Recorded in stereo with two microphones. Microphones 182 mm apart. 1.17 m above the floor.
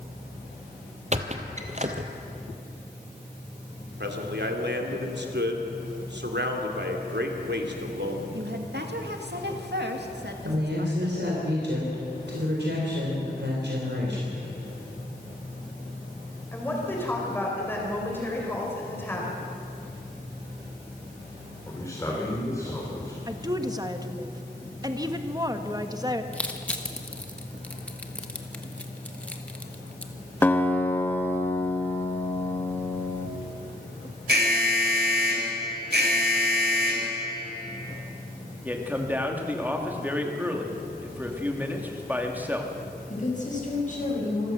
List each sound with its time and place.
1.1 s a squeak: 40° right (ahead or behind), 1.6 m
4.0 s a man speaking: 75° right (ahead or behind), 2.5 m
8.3 s a woman speaking: 70° right (ahead or behind), 2.5 m
10.4 s a woman speaking: 75° right (ahead or behind), 4 m
16.5 s a woman speaking: 10° left (ahead or behind), 4.5 m
21.7 s a man speaking: 15° left (ahead or behind), 4 m
23.3 s a woman speaking: 20° right (ahead or behind), 1.3 m
26.3 s crushing: 5° left (ahead or behind), 1.4 m
30.4 s a guitar: 10° left (ahead or behind), 1.4 m
34.3 s an alarm: 70° right (ahead or behind), 4.5 m
38.6 s a man speaking: 10° right (ahead or behind), 2.5 m
43.1 s a woman speaking: 45° left (ahead or behind), 5.5 m